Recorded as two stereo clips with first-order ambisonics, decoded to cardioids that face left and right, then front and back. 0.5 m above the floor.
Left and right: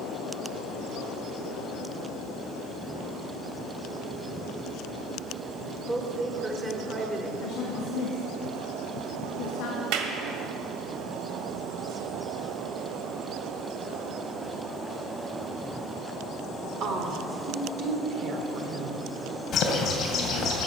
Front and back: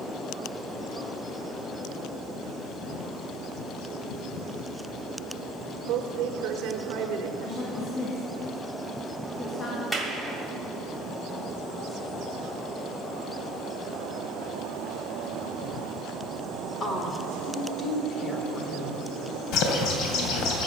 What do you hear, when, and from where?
5.8 s a woman speaking: 170° right, 1.5 m
7.4 s a woman speaking: 60° left, 2.5 m
9.9 s a clap: 90° right, 1.9 m
16.8 s a woman speaking: 60° right, 1.6 m
19.5 s a bird: 35° left, 2.5 m